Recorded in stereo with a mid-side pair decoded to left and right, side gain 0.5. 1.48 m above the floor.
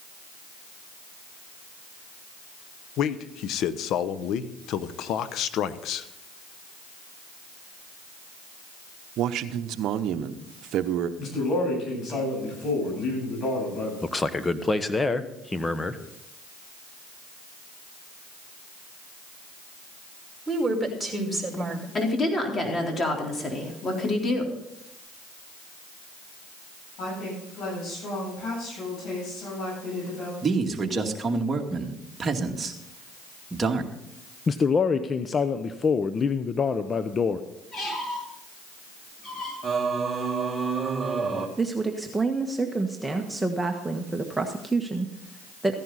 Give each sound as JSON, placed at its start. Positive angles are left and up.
{"t": 3.0, "sound": "a man speaking", "azimuth_deg": 65, "distance_m": 0.9}
{"t": 9.2, "sound": "a man speaking", "azimuth_deg": -65, "distance_m": 0.8}
{"t": 11.2, "sound": "a man speaking", "azimuth_deg": 55, "distance_m": 9.5}
{"t": 14.0, "sound": "a man speaking", "azimuth_deg": 20, "distance_m": 1.2}
{"t": 20.5, "sound": "a woman speaking", "azimuth_deg": -5, "distance_m": 5.0}
{"t": 21.9, "sound": "a woman speaking", "azimuth_deg": 30, "distance_m": 4.0}
{"t": 27.0, "sound": "a woman speaking", "azimuth_deg": 70, "distance_m": 9.0}
{"t": 30.4, "sound": "a man speaking", "azimuth_deg": -30, "distance_m": 2.0}
{"t": 34.5, "sound": "a man speaking", "azimuth_deg": 35, "distance_m": 0.7}
{"t": 37.7, "sound": "a squeak", "azimuth_deg": 35, "distance_m": 9.5}
{"t": 39.6, "sound": "singing", "azimuth_deg": -25, "distance_m": 2.0}
{"t": 41.6, "sound": "a woman speaking", "azimuth_deg": -10, "distance_m": 1.4}